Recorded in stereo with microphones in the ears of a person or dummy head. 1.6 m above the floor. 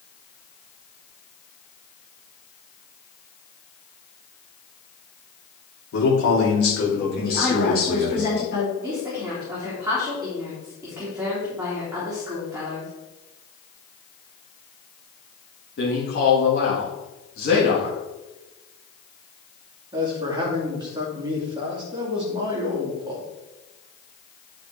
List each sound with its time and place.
5.9 s a man speaking: 60° left (ahead or behind), 3.5 m; by 8.2 s 45° left (ahead or behind), 4 m
7.2 s a woman speaking: 50° left (ahead or behind), 4.5 m
8.8 s a woman speaking: 10° right (ahead or behind), 3.5 m
15.8 s a man speaking: 50° left (ahead or behind), 3 m
19.9 s a man speaking: 25° right (ahead or behind), 3 m